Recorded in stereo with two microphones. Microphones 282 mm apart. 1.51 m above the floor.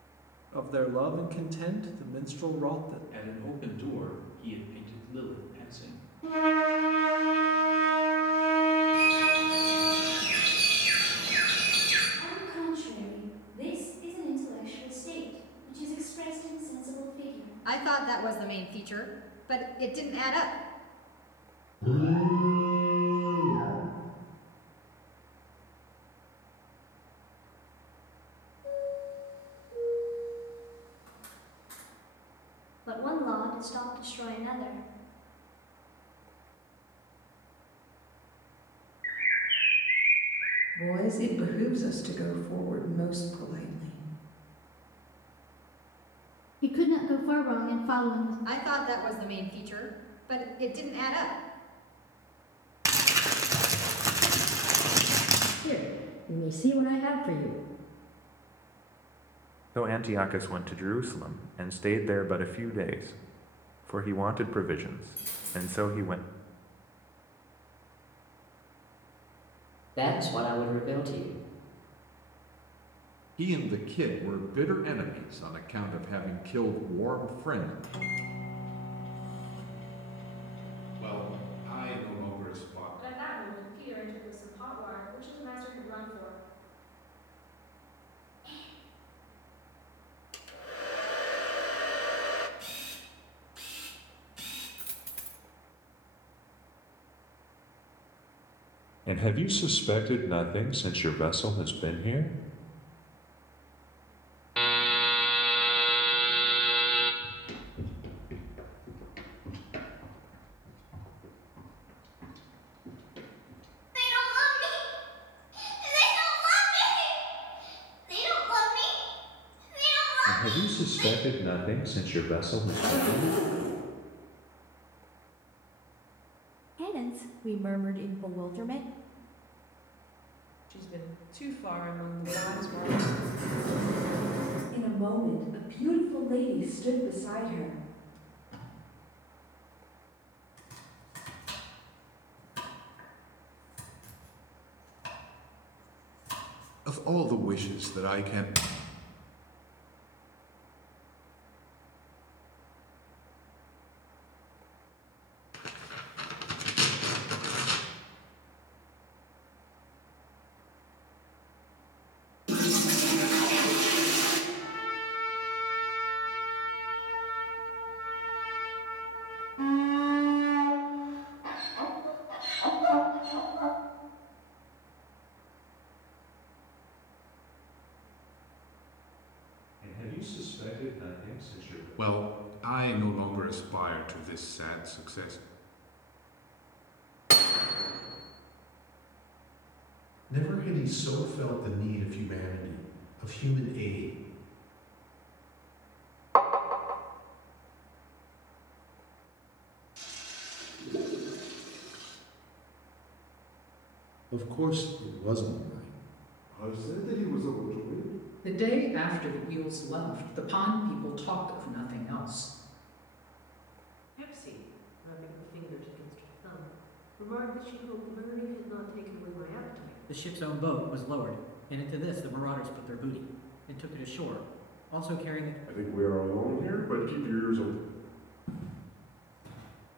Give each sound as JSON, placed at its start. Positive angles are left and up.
{"t": 0.5, "sound": "a man speaking", "side_deg": -65, "distance_m": 1.0}
{"t": 3.1, "sound": "a man speaking", "side_deg": 30, "distance_m": 2.5}
{"t": 6.2, "sound": "a trumpet", "side_deg": 25, "distance_m": 2.5}
{"t": 8.9, "sound": "a bird", "side_deg": -20, "distance_m": 3.0}
{"t": 12.2, "sound": "a woman speaking", "side_deg": 15, "distance_m": 4.5}
{"t": 17.6, "sound": "a woman speaking", "side_deg": 55, "distance_m": 1.0}
{"t": 21.8, "sound": "an alarm", "side_deg": 45, "distance_m": 3.5}
{"t": 28.6, "sound": "a chime", "side_deg": 65, "distance_m": 2.5}
{"t": 32.9, "sound": "a woman speaking", "side_deg": 55, "distance_m": 2.5}
{"t": 39.0, "sound": "a bird", "side_deg": 10, "distance_m": 0.8}
{"t": 40.8, "sound": "a woman speaking", "side_deg": 45, "distance_m": 2.5}
{"t": 46.6, "sound": "a woman speaking", "side_deg": 65, "distance_m": 0.7}
{"t": 48.5, "sound": "a woman speaking", "side_deg": -60, "distance_m": 1.4}
{"t": 52.9, "sound": "crumpling", "side_deg": -10, "distance_m": 0.7}
{"t": 55.6, "sound": "a woman speaking", "side_deg": 50, "distance_m": 0.7}
{"t": 59.8, "sound": "a man speaking", "side_deg": -5, "distance_m": 0.6}
{"t": 65.2, "sound": "a dropped coin", "side_deg": 10, "distance_m": 2.0}
{"t": 70.0, "sound": "a man speaking", "side_deg": 20, "distance_m": 2.5}
{"t": 73.4, "sound": "a man speaking", "side_deg": -65, "distance_m": 0.7}
{"t": 77.8, "sound": "a microwave", "side_deg": 45, "distance_m": 0.8}
{"t": 81.0, "sound": "a man speaking", "side_deg": 35, "distance_m": 3.5}
{"t": 83.0, "sound": "a woman speaking", "side_deg": 15, "distance_m": 4.0}
{"t": 88.4, "sound": "whispering", "side_deg": -15, "distance_m": 4.0}
{"t": 90.3, "sound": "a hair dryer", "side_deg": 55, "distance_m": 0.6}
{"t": 92.6, "sound": "a camera shutter", "side_deg": 0, "distance_m": 2.5}
{"t": 94.8, "sound": "a dropped coin", "side_deg": -35, "distance_m": 1.4}
{"t": 99.1, "sound": "a man speaking", "side_deg": 20, "distance_m": 0.7}
{"t": 104.6, "sound": "a buzzer", "side_deg": 5, "distance_m": 1.0}
{"t": 107.2, "sound": "running footsteps", "side_deg": 50, "distance_m": 2.5}
{"t": 114.0, "sound": "crying", "side_deg": 10, "distance_m": 4.0}
{"t": 120.3, "sound": "a man speaking", "side_deg": 35, "distance_m": 0.7}
{"t": 122.7, "sound": "a zipper", "side_deg": 55, "distance_m": 1.0}
{"t": 126.8, "sound": "a woman speaking", "side_deg": -10, "distance_m": 0.6}
{"t": 130.7, "sound": "a woman speaking", "side_deg": 30, "distance_m": 1.5}
{"t": 132.2, "sound": "a sliding door", "side_deg": -30, "distance_m": 3.5}
{"t": 134.7, "sound": "a woman speaking", "side_deg": 10, "distance_m": 3.0}
{"t": 138.2, "sound": "tape being pulled", "side_deg": 45, "distance_m": 1.7}
{"t": 140.6, "sound": "chopping", "side_deg": 55, "distance_m": 2.5}
{"t": 146.9, "sound": "a man speaking", "side_deg": -65, "distance_m": 0.7}
{"t": 148.6, "sound": "hammering", "side_deg": 40, "distance_m": 1.4}
{"t": 155.5, "sound": "tearing paper", "side_deg": 65, "distance_m": 0.7}
{"t": 162.5, "sound": "a toilet flushing", "side_deg": -60, "distance_m": 1.1}
{"t": 164.5, "sound": "a trumpet", "side_deg": 70, "distance_m": 3.5}
{"t": 169.6, "sound": "a shout", "side_deg": 75, "distance_m": 2.0}
{"t": 179.8, "sound": "a man speaking", "side_deg": -25, "distance_m": 3.5}
{"t": 182.0, "sound": "a man speaking", "side_deg": 70, "distance_m": 0.9}
{"t": 187.3, "sound": "hammering", "side_deg": 45, "distance_m": 4.0}
{"t": 190.3, "sound": "a man speaking", "side_deg": 70, "distance_m": 3.0}
{"t": 196.3, "sound": "tapping", "side_deg": -10, "distance_m": 0.6}
{"t": 200.0, "sound": "a toilet flushing", "side_deg": -55, "distance_m": 1.4}
{"t": 204.3, "sound": "a man speaking", "side_deg": -50, "distance_m": 1.2}
{"t": 206.5, "sound": "a man speaking", "side_deg": 30, "distance_m": 2.5}
{"t": 208.4, "sound": "a woman speaking", "side_deg": 40, "distance_m": 2.5}
{"t": 214.2, "sound": "a woman speaking", "side_deg": 80, "distance_m": 1.9}
{"t": 220.1, "sound": "a man speaking", "side_deg": 55, "distance_m": 1.2}
{"t": 225.7, "sound": "a man speaking", "side_deg": 10, "distance_m": 3.0}
{"t": 228.5, "sound": "footsteps", "side_deg": 50, "distance_m": 2.0}